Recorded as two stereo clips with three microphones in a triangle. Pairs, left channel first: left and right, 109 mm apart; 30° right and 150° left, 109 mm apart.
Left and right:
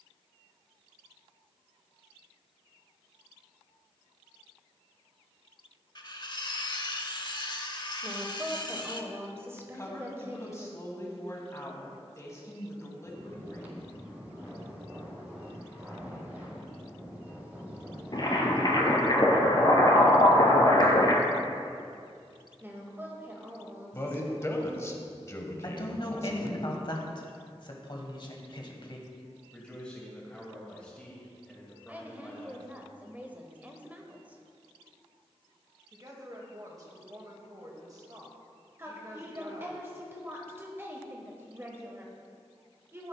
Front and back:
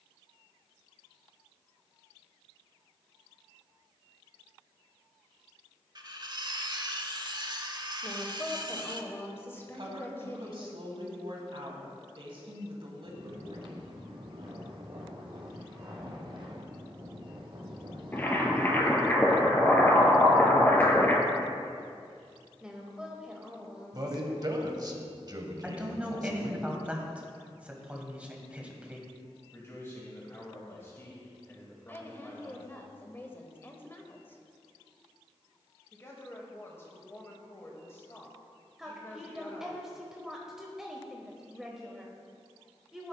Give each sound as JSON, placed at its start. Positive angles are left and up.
{"t": 6.0, "sound": "cutlery clinking", "azimuth_deg": 120, "distance_m": 0.7}
{"t": 8.0, "sound": "a woman speaking", "azimuth_deg": -60, "distance_m": 1.2}
{"t": 9.7, "sound": "a woman speaking", "azimuth_deg": 145, "distance_m": 2.5}
{"t": 13.1, "sound": "snoring", "azimuth_deg": -165, "distance_m": 2.0}
{"t": 18.1, "sound": "boiling", "azimuth_deg": 40, "distance_m": 1.7}
{"t": 22.6, "sound": "a woman speaking", "azimuth_deg": -135, "distance_m": 1.7}
{"t": 23.9, "sound": "a man speaking", "azimuth_deg": 135, "distance_m": 1.4}
{"t": 25.6, "sound": "a man speaking", "azimuth_deg": 75, "distance_m": 1.5}
{"t": 29.5, "sound": "a man speaking", "azimuth_deg": 15, "distance_m": 1.8}
{"t": 31.9, "sound": "a woman speaking", "azimuth_deg": -45, "distance_m": 1.0}
{"t": 35.9, "sound": "a woman speaking", "azimuth_deg": -75, "distance_m": 1.7}
{"t": 38.8, "sound": "a woman speaking", "azimuth_deg": -130, "distance_m": 1.0}